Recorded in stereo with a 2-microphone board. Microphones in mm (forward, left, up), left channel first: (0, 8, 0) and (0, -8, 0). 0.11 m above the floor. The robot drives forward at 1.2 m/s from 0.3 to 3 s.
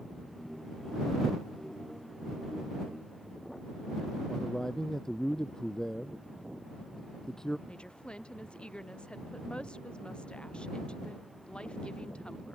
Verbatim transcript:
On arriving at the Rue de Prouvaire, the cure... Major Flint, in his eagerness, had put most of his mustache into the life-giving tumbler.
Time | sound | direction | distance
4.3 | a man speaking | 35° left (ahead or behind) | ?
7.7 | a woman speaking | 85° left | ?